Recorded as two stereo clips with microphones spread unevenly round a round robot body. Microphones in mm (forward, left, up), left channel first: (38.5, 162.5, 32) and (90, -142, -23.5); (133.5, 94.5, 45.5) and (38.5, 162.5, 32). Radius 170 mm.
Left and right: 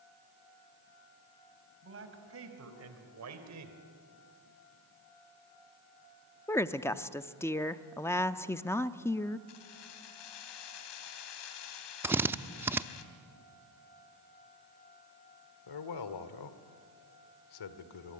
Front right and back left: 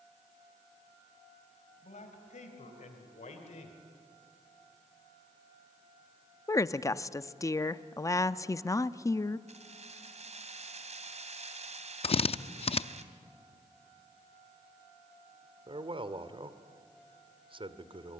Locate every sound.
1.8 s a man speaking: 35° right, 4 m; by 3.8 s 65° right, 2.5 m
6.5 s a woman speaking: 5° left, 0.6 m
9.5 s keys jangling: 125° left, 2.5 m
12.0 s a drill: 10° right, 0.7 m
15.7 s a man speaking: 110° left, 1.6 m